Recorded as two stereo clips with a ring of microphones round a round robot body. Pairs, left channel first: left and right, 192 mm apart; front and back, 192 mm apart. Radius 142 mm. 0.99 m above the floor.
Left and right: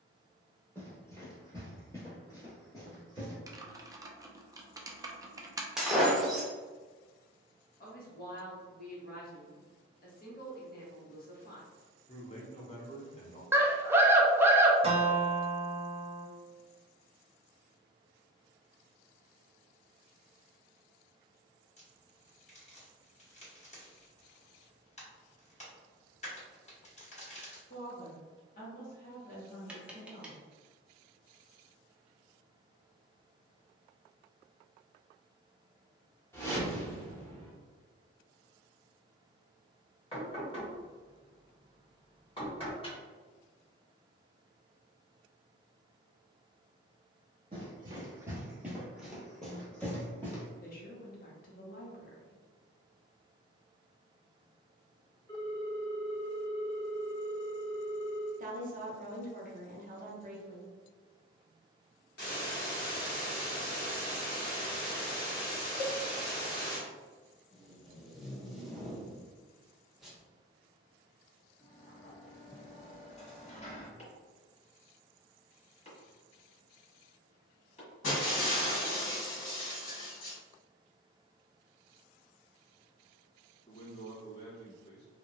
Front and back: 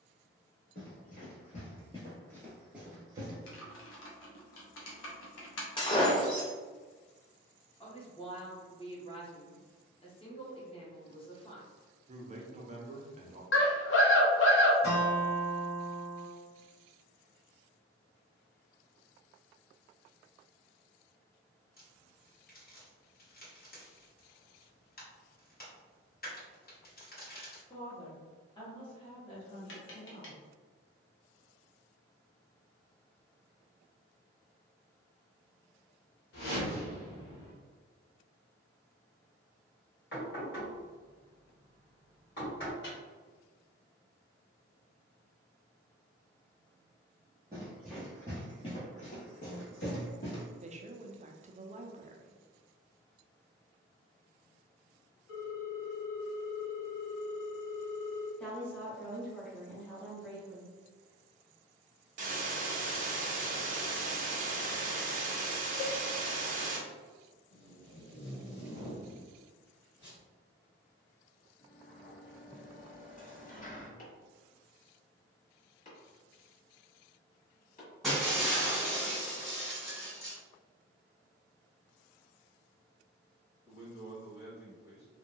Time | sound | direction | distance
0.8 | running footsteps | 20° left | 1.5 m
3.5 | typing on a keyboard | 15° right | 0.5 m
5.8 | breaking glass | 5° right | 0.6 m
7.8 | a woman speaking | 60° left | 1.2 m
12.1 | a man speaking | 140° left | 0.8 m
13.5 | a scream | 10° right | 0.8 m
14.8 | a guitar | 25° right | 0.8 m
21.8 | a crack | 35° left | 1.5 m
27.7 | a woman speaking | 60° left | 1.0 m
29.7 | tapping | 5° right | 0.7 m
36.3 | a whoosh | 15° left | 1.0 m
40.1 | knocking | 30° left | 1.6 m
42.8 | a microwave | 25° left | 1.1 m
47.5 | running footsteps | 120° right | 1.0 m
50.6 | a woman speaking | 130° left | 0.6 m
55.3 | a ringtone | 20° left | 1.2 m
58.4 | a woman speaking | 85° right | 0.8 m
62.2 | a hiss | 135° left | 0.7 m
65.8 | a cowbell | 80° left | 1.4 m
67.5 | tape being pulled | straight ahead | 1.0 m
71.6 | a sliding door | 40° left | 1.5 m
74.0 | chopping | 40° left | 1.4 m
78.0 | breaking glass | 90° left | 1.3 m
83.7 | a man speaking | 25° left | 1.9 m